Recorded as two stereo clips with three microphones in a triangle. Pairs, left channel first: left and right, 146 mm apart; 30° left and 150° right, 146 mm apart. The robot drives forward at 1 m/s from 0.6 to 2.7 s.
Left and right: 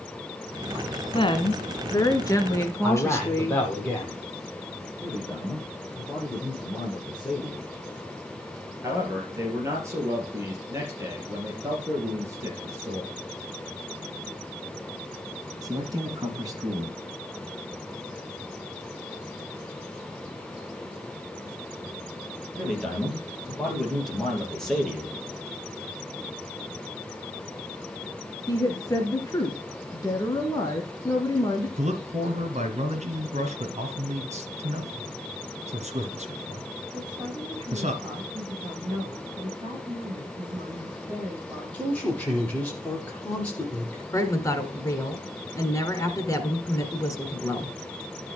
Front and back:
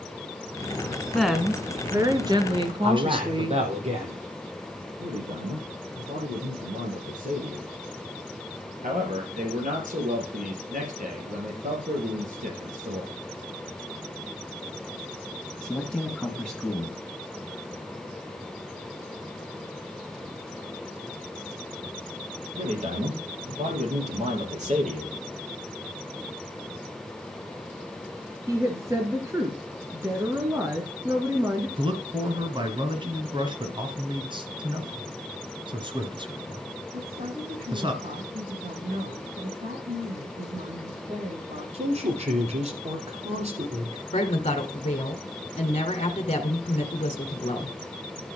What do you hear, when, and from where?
1.1 s a woman speaking: 115° left, 1.2 m; by 3.6 s 160° left, 2 m
2.8 s a man speaking: 170° left, 5 m
5.0 s a man speaking: straight behind, 8 m
8.8 s a man speaking: 160° right, 3.5 m
15.6 s a man speaking: 50° right, 2.0 m
22.6 s a man speaking: 175° left, 4.5 m
28.5 s a woman speaking: 150° left, 1.5 m
31.8 s a man speaking: 105° right, 2.5 m
36.9 s a woman speaking: 150° right, 7.5 m
41.7 s a man speaking: 170° left, 5 m
44.1 s a woman speaking: 35° left, 1.9 m